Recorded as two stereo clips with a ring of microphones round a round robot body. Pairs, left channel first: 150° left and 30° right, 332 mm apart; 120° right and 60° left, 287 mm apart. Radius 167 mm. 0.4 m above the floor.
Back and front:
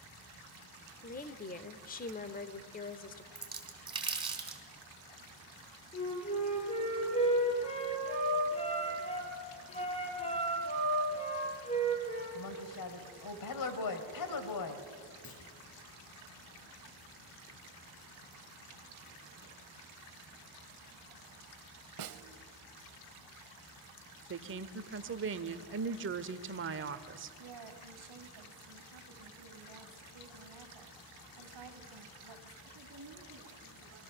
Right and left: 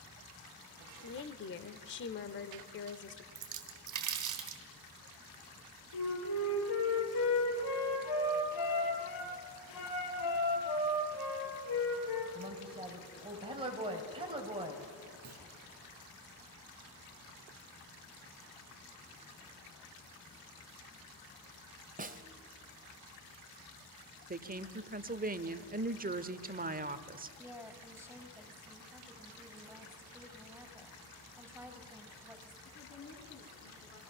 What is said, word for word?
Lady dear, she murmured with irresistible. Monkey shouted, "Oh, peddler boy, peddler boy!" They came through Pennsylvania and New Jersey to my office. Yeah, and shamefaced and happy and even lost food and water. I tried again, but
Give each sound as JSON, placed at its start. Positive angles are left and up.
{"t": 1.0, "sound": "a woman speaking", "azimuth_deg": -155, "distance_m": 1.2}
{"t": 3.4, "sound": "a splash", "azimuth_deg": 45, "distance_m": 3.0}
{"t": 5.9, "sound": "a flute", "azimuth_deg": -135, "distance_m": 4.0}
{"t": 12.3, "sound": "a woman speaking", "azimuth_deg": 135, "distance_m": 2.5}
{"t": 15.2, "sound": "a clunk", "azimuth_deg": 110, "distance_m": 4.0}
{"t": 22.0, "sound": "a snare drum", "azimuth_deg": -5, "distance_m": 1.2}
{"t": 24.3, "sound": "a woman speaking", "azimuth_deg": 10, "distance_m": 1.2}
{"t": 27.4, "sound": "a woman speaking", "azimuth_deg": -25, "distance_m": 3.0}
{"t": 32.6, "sound": "a woman speaking", "azimuth_deg": -85, "distance_m": 4.0}